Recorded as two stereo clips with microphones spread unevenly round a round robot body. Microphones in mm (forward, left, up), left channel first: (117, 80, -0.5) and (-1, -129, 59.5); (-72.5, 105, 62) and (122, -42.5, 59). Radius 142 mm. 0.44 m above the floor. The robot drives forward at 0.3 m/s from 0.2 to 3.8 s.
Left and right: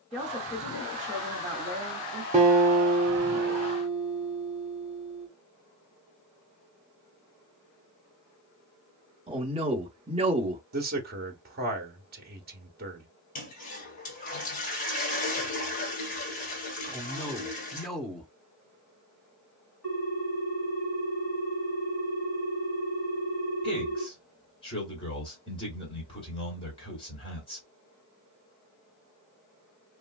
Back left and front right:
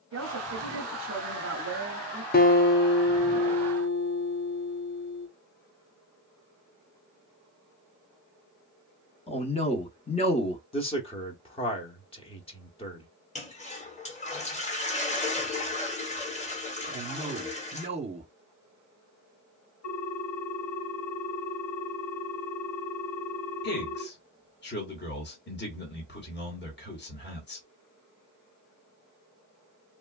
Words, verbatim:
He also persuaded the children about wearing... Oh no, no! This occurred prior to eighteen thirty. Oh no, no! Pigs! Shrilled the girls, indignantly putting on their coats and hats.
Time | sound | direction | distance
0.1 | a woman speaking | 25° right | 1.4 m
2.3 | a guitar | 175° left | 0.8 m
9.3 | a man speaking | 170° left | 0.8 m
10.7 | a man speaking | 165° right | 0.9 m
13.3 | a toilet flushing | 85° left | 1.3 m
16.9 | a man speaking | 5° right | 0.9 m
19.8 | a ringtone | 145° left | 2 m
23.6 | a man speaking | 110° left | 1.8 m